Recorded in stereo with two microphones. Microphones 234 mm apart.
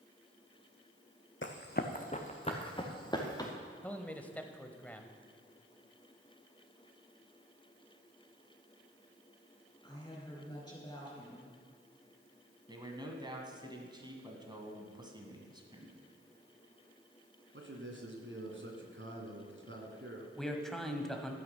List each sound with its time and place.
1.4 s running footsteps: 55° left (ahead or behind), 1.0 m; by 3.5 s 15° left (ahead or behind), 2.5 m
3.8 s a man speaking: 5° left (ahead or behind), 1.0 m
9.8 s a woman speaking: 15° left (ahead or behind), 5 m
12.7 s a man speaking: 20° right (ahead or behind), 1.8 m
17.5 s a man speaking: 55° right (ahead or behind), 2.5 m
20.4 s a man speaking: centre (ahead or behind), 1.3 m